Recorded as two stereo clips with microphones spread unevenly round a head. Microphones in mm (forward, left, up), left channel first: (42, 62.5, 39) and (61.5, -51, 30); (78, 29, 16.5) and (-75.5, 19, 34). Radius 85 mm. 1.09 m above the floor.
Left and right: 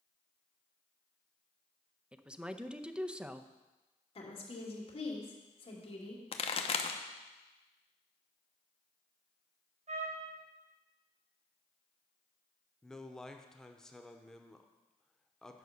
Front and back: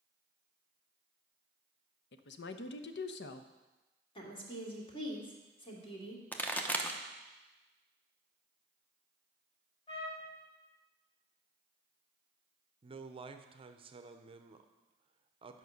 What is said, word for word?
It was my duty to do so. That must be as you please, said Beauty. No lifetime set on them up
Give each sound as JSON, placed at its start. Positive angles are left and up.
{"t": 2.1, "sound": "a woman speaking", "azimuth_deg": 0, "distance_m": 0.7}
{"t": 4.2, "sound": "a woman speaking", "azimuth_deg": 60, "distance_m": 2.5}
{"t": 6.3, "sound": "a pop", "azimuth_deg": 75, "distance_m": 0.9}
{"t": 9.9, "sound": "a trumpet", "azimuth_deg": -60, "distance_m": 4.0}
{"t": 12.8, "sound": "a man speaking", "azimuth_deg": -170, "distance_m": 0.7}